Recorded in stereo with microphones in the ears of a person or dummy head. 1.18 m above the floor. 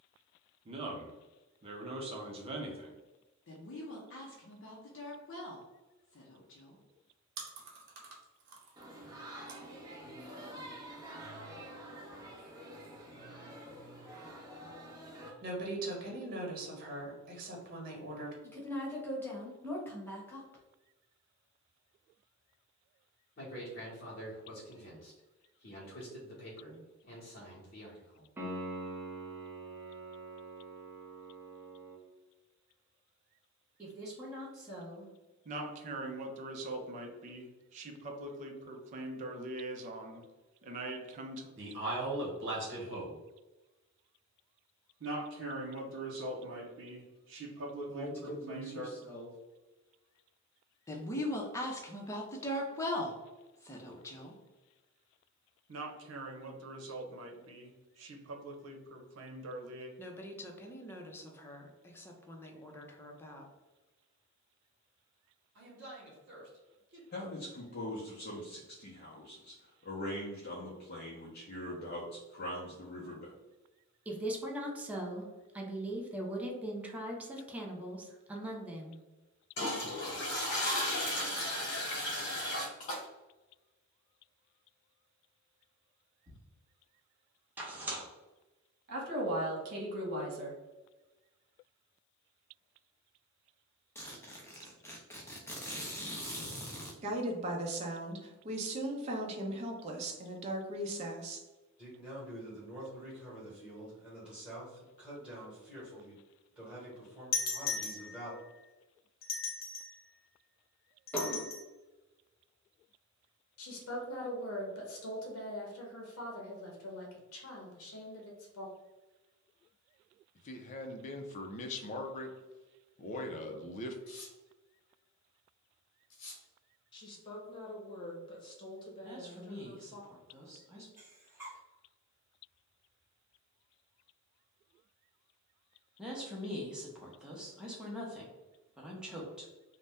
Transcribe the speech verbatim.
No, there were no signs of anything. Then we will ask him about the dark well, said Ojo. Nobody took any notice of her except when they ordered. You could neither go down nor come back up. My great-grandfather was convinced. He untwisted the paper and signed the article. If this were not so... Not caring what the result might be, she publicly proclaimed our liaison, and I had come to... The Isle of Blasted Hope. Not caring what the result might be, she publicly proclaimed our... Then we will ask him about the dark well, said Ojo. Not caring what the result might be, she publicly proclaimed our liaison. Nobody took any notice of her except when they ordered her about. I am dying of thirst. Town is composed of some sixty houses, arranged on the plain which hereabouts crowns the riverbed. If this were not so, I believe there would have been tribes of cannibals among them. After a while, Katie grew wiser. Guided by the sound, we soon found him helpless in a dark recess. Dick now knew that the North would recover the field, and that the South had cut down fearfully, though having performed prodigies of valor. She spoke not a word, but stole to bed after her father had left her like a child ashamed of its fault. If it hadn't been for Miss Margaret, boy, I'd lived. She spoke not a word, but stole to bed As for me, her father. Does I sp- As for me, said Porthos, I swear nothing, but I'm choked.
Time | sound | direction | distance
0.7 | a man speaking | 35° right (ahead or behind) | 0.6 m
3.5 | a woman speaking | 60° left (ahead or behind) | 0.6 m
7.4 | chewing | 60° right (ahead or behind) | 1.0 m
8.8 | singing | 15° right (ahead or behind) | 0.8 m
15.4 | a woman speaking | 50° right (ahead or behind) | 1.3 m
18.4 | a woman speaking | 5° left (ahead or behind) | 0.9 m
23.4 | a man speaking | 40° left (ahead or behind) | 1.0 m
28.4 | a piano | 20° right (ahead or behind) | 0.6 m
33.8 | a woman speaking | 5° right (ahead or behind) | 0.8 m
35.5 | a man speaking | 40° right (ahead or behind) | 0.5 m
41.6 | a man speaking | 55° right (ahead or behind) | 1.0 m
45.0 | a man speaking | 55° right (ahead or behind) | 0.6 m
47.9 | a man speaking | 15° left (ahead or behind) | 0.6 m
50.9 | a woman speaking | 25° left (ahead or behind) | 0.6 m
55.7 | a man speaking | 80° right | 0.8 m
60.0 | a woman speaking | 20° left (ahead or behind) | 0.5 m
65.5 | a man speaking | 55° right (ahead or behind) | 1.2 m
67.1 | a man speaking | 45° left (ahead or behind) | 0.7 m
74.0 | a woman speaking | 5° right (ahead or behind) | 0.5 m
79.6 | a toilet flushing | 50° left (ahead or behind) | 1.3 m
82.8 | a splash | 35° left (ahead or behind) | 0.7 m
86.3 | a thud | 25° right (ahead or behind) | 1.3 m
87.6 | tearing paper | 10° right (ahead or behind) | 0.7 m
88.9 | a woman speaking | 55° right (ahead or behind) | 1.4 m
94.0 | a zipper | 10° left (ahead or behind) | 0.6 m
97.0 | a woman speaking | 30° right (ahead or behind) | 0.7 m
101.8 | a man speaking | 10° right (ahead or behind) | 1.2 m
107.3 | a doorbell | 45° left (ahead or behind) | 0.7 m
111.1 | dishes clattering | 15° left (ahead or behind) | 0.6 m
113.6 | a woman speaking | 90° left | 0.8 m
120.3 | a man speaking | 45° left (ahead or behind) | 0.5 m
124.1 | tearing paper | 65° left (ahead or behind) | 1.0 m
126.9 | a woman speaking | 35° left (ahead or behind) | 0.9 m
129.0 | a woman speaking | 20° right (ahead or behind) | 1.3 m
131.0 | breathing | 10° right (ahead or behind) | 0.7 m
136.0 | a woman speaking | 10° right (ahead or behind) | 0.6 m